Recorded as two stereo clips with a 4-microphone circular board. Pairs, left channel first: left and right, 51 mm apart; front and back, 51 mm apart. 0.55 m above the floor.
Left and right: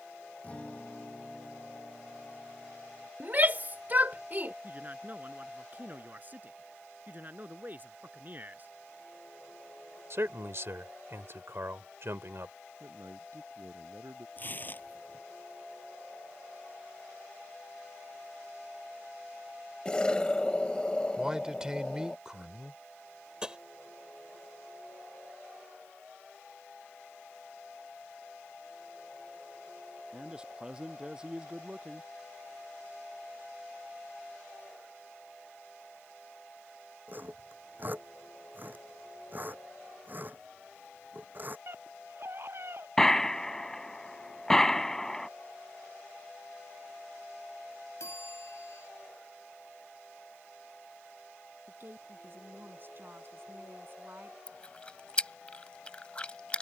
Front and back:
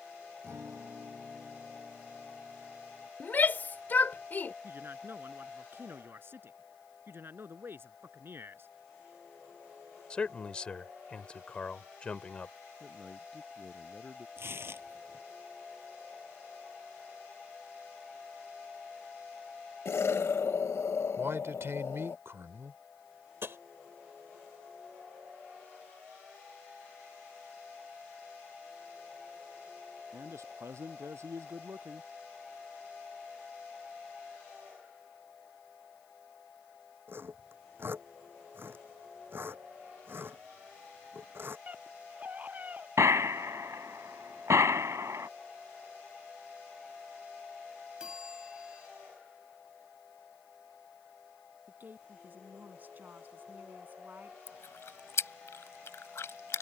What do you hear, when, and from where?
0.4 s a guitar: 150° left
3.2 s a shout: 45° right
4.6 s a man speaking: 140° right
10.1 s a man speaking: 70° right
12.8 s a man speaking: 85° right
14.4 s tearing paper: 140° left
19.9 s an explosion: 20° left
21.2 s a man speaking: 165° right
23.4 s tapping: 160° right
30.1 s a man speaking: 165° right
37.1 s sawing: 140° right
41.7 s a scream: 125° right
43.0 s a gunshot: 170° left
48.0 s a bell: 105° left
51.7 s a woman speaking: 130° right
54.5 s chewing: 25° left